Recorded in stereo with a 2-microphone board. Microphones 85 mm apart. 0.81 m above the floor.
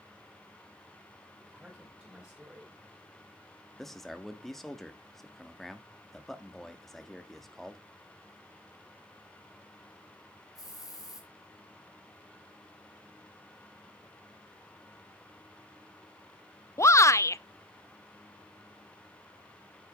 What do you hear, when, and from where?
1.4 s a man speaking: 10° right (ahead or behind), 4.5 m
3.8 s a man speaking: 5° left (ahead or behind), 1.4 m
10.6 s a hiss: 45° left (ahead or behind), 3 m
16.8 s a shout: 35° left (ahead or behind), 0.5 m